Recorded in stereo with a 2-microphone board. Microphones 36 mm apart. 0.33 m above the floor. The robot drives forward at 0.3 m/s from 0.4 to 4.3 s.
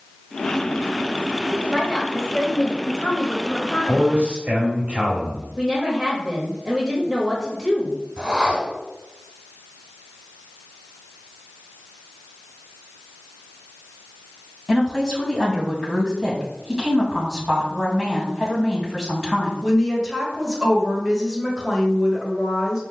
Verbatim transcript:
Horace M. Callan. We never had been, and we didn't know what to do. In a place where the underwood grew thick, he came upon a spot where a man had remained for some time. When the attack was over, Missus McLean would arise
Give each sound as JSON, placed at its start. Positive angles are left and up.
{"t": 1.5, "sound": "a woman speaking", "side_deg": 10, "distance_m": 1.7}
{"t": 3.9, "sound": "a man speaking", "side_deg": -45, "distance_m": 1.2}
{"t": 5.6, "sound": "a woman speaking", "side_deg": -15, "distance_m": 1.1}
{"t": 8.2, "sound": "a whoosh", "side_deg": -25, "distance_m": 0.6}
{"t": 14.7, "sound": "a woman speaking", "side_deg": -10, "distance_m": 2.0}
{"t": 19.6, "sound": "a woman speaking", "side_deg": -15, "distance_m": 1.7}